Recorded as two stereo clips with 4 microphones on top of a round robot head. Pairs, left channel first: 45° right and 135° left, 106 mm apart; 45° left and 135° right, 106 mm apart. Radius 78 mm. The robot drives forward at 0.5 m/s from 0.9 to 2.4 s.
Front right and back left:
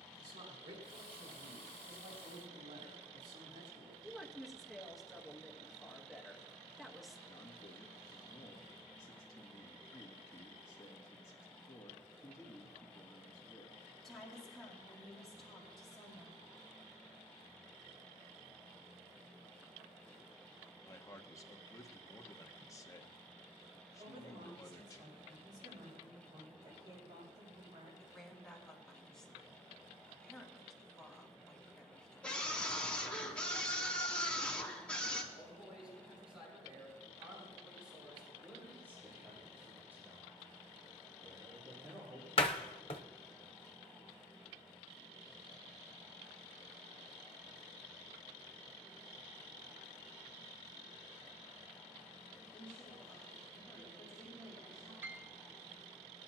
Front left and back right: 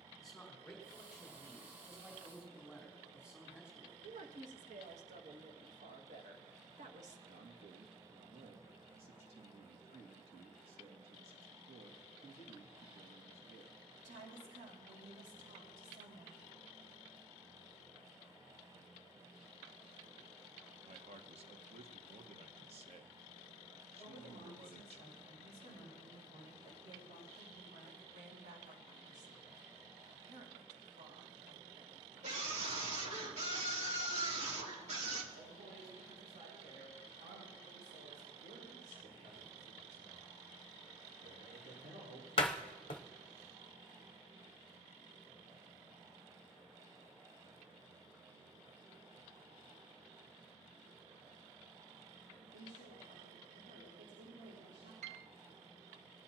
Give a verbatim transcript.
It's not a great collection of these. It's like the Lincoln letter of some henchman. He liked Missus Hale's double knitting far better. That was John Vision, sixteen eighty-three to seventeen sixty-four, continued to join his year. Time has come when we must talk to someone. My heart was uplifted more than I can say. She Over the longest discussion, Mister Murphy reported that he had lost the humor and ran back on my receipt, apparently too far off the point of everything. All the boys in the countryside there are the police sold us the buildings. They never hoped.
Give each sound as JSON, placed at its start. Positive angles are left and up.
{"t": 0.2, "sound": "a man speaking", "azimuth_deg": 130, "distance_m": 2.5}
{"t": 4.0, "sound": "a woman speaking", "azimuth_deg": -135, "distance_m": 1.3}
{"t": 7.3, "sound": "a man speaking", "azimuth_deg": -100, "distance_m": 2.0}
{"t": 14.0, "sound": "a woman speaking", "azimuth_deg": -130, "distance_m": 2.5}
{"t": 20.8, "sound": "a man speaking", "azimuth_deg": -105, "distance_m": 0.8}
{"t": 24.0, "sound": "a woman speaking", "azimuth_deg": -175, "distance_m": 6.5}
{"t": 28.0, "sound": "a woman speaking", "azimuth_deg": -130, "distance_m": 2.5}
{"t": 32.2, "sound": "a scream", "azimuth_deg": -125, "distance_m": 3.0}
{"t": 35.3, "sound": "a man speaking", "azimuth_deg": -140, "distance_m": 6.0}
{"t": 38.4, "sound": "a man speaking", "azimuth_deg": -150, "distance_m": 4.5}
{"t": 42.4, "sound": "a door slam", "azimuth_deg": 0, "distance_m": 0.6}
{"t": 52.4, "sound": "a woman speaking", "azimuth_deg": -125, "distance_m": 4.0}
{"t": 55.0, "sound": "a piano", "azimuth_deg": -150, "distance_m": 0.7}